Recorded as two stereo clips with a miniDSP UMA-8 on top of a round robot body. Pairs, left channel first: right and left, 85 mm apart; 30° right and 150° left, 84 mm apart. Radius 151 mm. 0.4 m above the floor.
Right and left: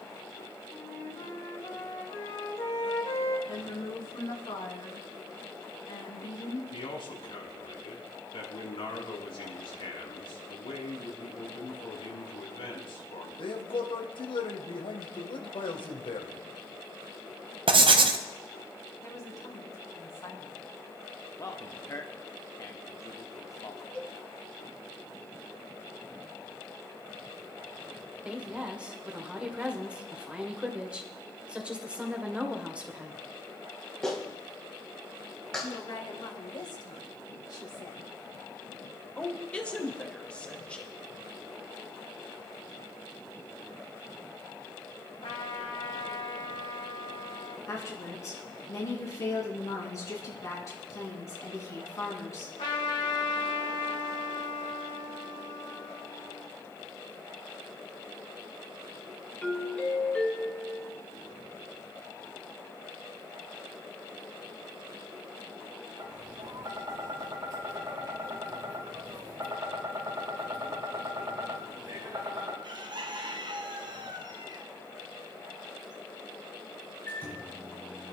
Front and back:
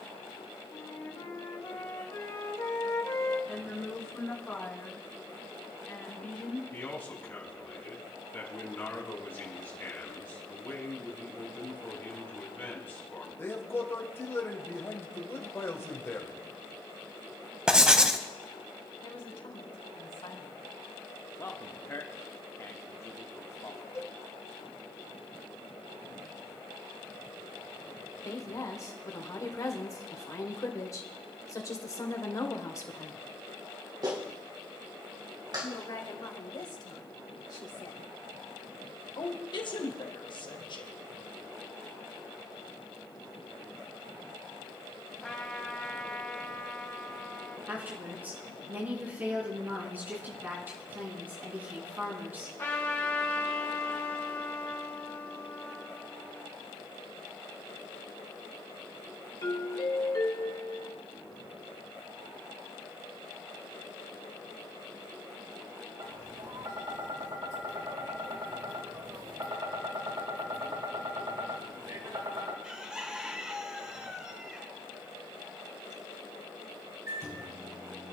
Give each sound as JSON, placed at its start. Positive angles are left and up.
{"t": 0.7, "sound": "a flute", "azimuth_deg": -70, "distance_m": 5.0}
{"t": 3.5, "sound": "a woman speaking", "azimuth_deg": -105, "distance_m": 5.0}
{"t": 6.7, "sound": "a man speaking", "azimuth_deg": -95, "distance_m": 5.0}
{"t": 13.4, "sound": "a man speaking", "azimuth_deg": -90, "distance_m": 2.5}
{"t": 17.7, "sound": "writing", "azimuth_deg": 70, "distance_m": 0.7}
{"t": 19.0, "sound": "a woman speaking", "azimuth_deg": -45, "distance_m": 4.0}
{"t": 21.4, "sound": "a man speaking", "azimuth_deg": -70, "distance_m": 1.2}
{"t": 23.9, "sound": "a cowbell", "azimuth_deg": -25, "distance_m": 1.0}
{"t": 28.2, "sound": "a woman speaking", "azimuth_deg": 15, "distance_m": 2.5}
{"t": 34.0, "sound": "a clap", "azimuth_deg": -175, "distance_m": 3.5}
{"t": 35.6, "sound": "a woman speaking", "azimuth_deg": -60, "distance_m": 3.5}
{"t": 39.2, "sound": "a woman speaking", "azimuth_deg": -15, "distance_m": 2.0}
{"t": 45.2, "sound": "a trumpet", "azimuth_deg": -110, "distance_m": 2.5}
{"t": 47.7, "sound": "a woman speaking", "azimuth_deg": -140, "distance_m": 5.5}
{"t": 52.6, "sound": "a trumpet", "azimuth_deg": -90, "distance_m": 4.5}
{"t": 59.4, "sound": "a doorbell", "azimuth_deg": -20, "distance_m": 2.5}
{"t": 66.0, "sound": "tapping", "azimuth_deg": 125, "distance_m": 3.0}
{"t": 72.6, "sound": "a bird", "azimuth_deg": 70, "distance_m": 1.5}
{"t": 77.1, "sound": "a microwave", "azimuth_deg": -155, "distance_m": 6.0}